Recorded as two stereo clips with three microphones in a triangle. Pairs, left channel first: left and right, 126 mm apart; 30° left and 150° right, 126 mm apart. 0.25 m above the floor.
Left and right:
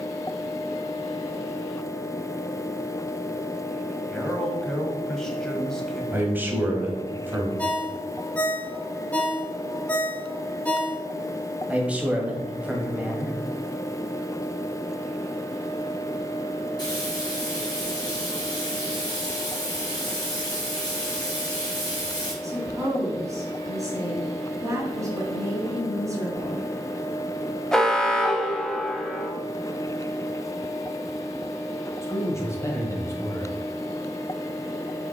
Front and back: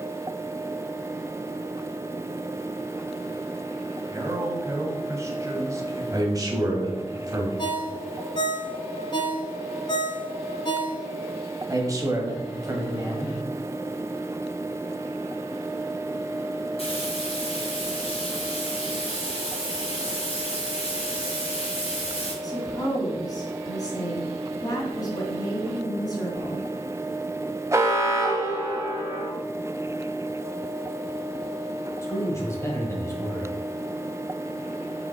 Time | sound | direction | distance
4.1 | a man speaking | 170° left | 1.2 m
6.1 | a man speaking | 150° right | 1.4 m
7.6 | a ringtone | 20° left | 0.8 m
11.7 | a man speaking | 160° right | 1.3 m
16.8 | frying | 45° left | 2.5 m
22.4 | a woman speaking | 30° right | 2.5 m
27.7 | an alarm | 170° left | 1.0 m
32.0 | a man speaking | 60° left | 1.5 m